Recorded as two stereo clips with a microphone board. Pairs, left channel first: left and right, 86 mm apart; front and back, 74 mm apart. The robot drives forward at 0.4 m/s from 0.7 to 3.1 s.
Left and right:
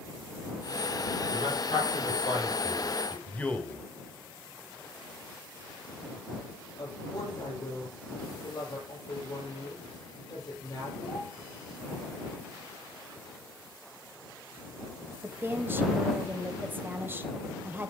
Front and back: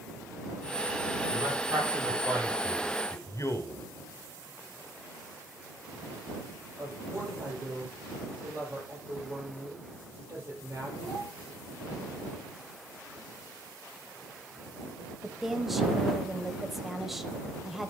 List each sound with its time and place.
1.3 s a man speaking: 110° left, 9 m; by 3.2 s 115° left, 9.5 m
3.3 s a man speaking: 25° left, 1.4 m
6.8 s a woman speaking: 125° left, 8.5 m
11.0 s a child speaking: 115° left, 8 m
15.2 s a woman speaking: 95° right, 1.0 m